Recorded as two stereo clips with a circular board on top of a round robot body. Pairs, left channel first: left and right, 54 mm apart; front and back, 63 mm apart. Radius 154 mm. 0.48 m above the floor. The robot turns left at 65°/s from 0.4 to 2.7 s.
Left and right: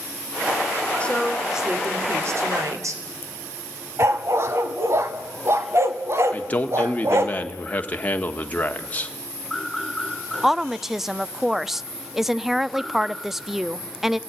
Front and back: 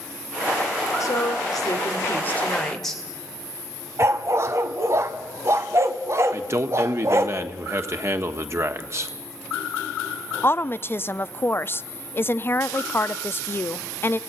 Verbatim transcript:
So, sleep in peace tonight. I don't envy the men who have to handle the drags. Automatism, of course, is inherently part of this view, and it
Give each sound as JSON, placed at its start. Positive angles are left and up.
{"t": 1.0, "sound": "a woman speaking", "azimuth_deg": 25, "distance_m": 3.0}
{"t": 4.0, "sound": "a dog barking", "azimuth_deg": -135, "distance_m": 1.3}
{"t": 6.3, "sound": "a man speaking", "azimuth_deg": 150, "distance_m": 1.6}
{"t": 10.4, "sound": "a woman speaking", "azimuth_deg": -10, "distance_m": 0.7}